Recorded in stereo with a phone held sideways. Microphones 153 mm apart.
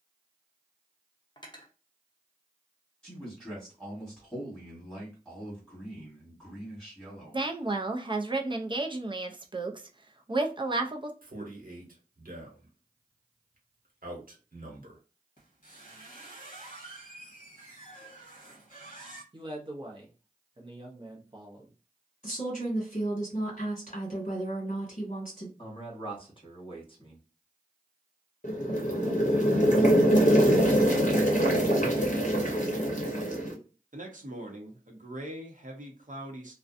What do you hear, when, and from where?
1.4 s cutlery clinking: 30° left (ahead or behind), 0.6 m
3.0 s a man speaking: centre (ahead or behind), 1.5 m
7.3 s a woman speaking: 30° right (ahead or behind), 0.5 m
11.2 s a man speaking: 70° right (ahead or behind), 1.1 m
15.4 s a squeak: 60° left (ahead or behind), 0.9 m
19.3 s a man speaking: 35° right (ahead or behind), 0.6 m
22.2 s a woman speaking: 45° left (ahead or behind), 1.5 m
25.6 s a man speaking: 35° left (ahead or behind), 1.4 m
28.4 s boiling: 55° left (ahead or behind), 0.8 m
33.9 s a man speaking: 55° right (ahead or behind), 0.8 m